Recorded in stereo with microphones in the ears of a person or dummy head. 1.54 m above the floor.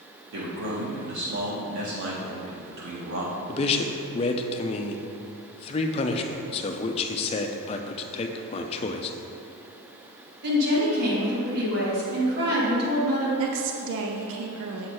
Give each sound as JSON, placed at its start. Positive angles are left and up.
{"t": 0.3, "sound": "a man speaking", "side_deg": -60, "distance_m": 1.6}
{"t": 3.5, "sound": "a man speaking", "side_deg": 35, "distance_m": 0.6}
{"t": 10.4, "sound": "a woman speaking", "side_deg": -55, "distance_m": 2.0}
{"t": 13.4, "sound": "a woman speaking", "side_deg": -75, "distance_m": 0.6}